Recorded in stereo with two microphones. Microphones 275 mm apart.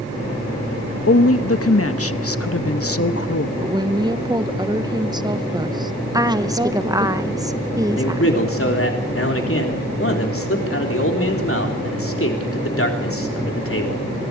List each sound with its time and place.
1.1 s a woman speaking: 60° left (ahead or behind), 0.9 m
3.6 s a woman speaking: 15° right (ahead or behind), 0.7 m
6.1 s a woman speaking: 15° right (ahead or behind), 1.0 m
8.0 s a man speaking: 55° left (ahead or behind), 3.5 m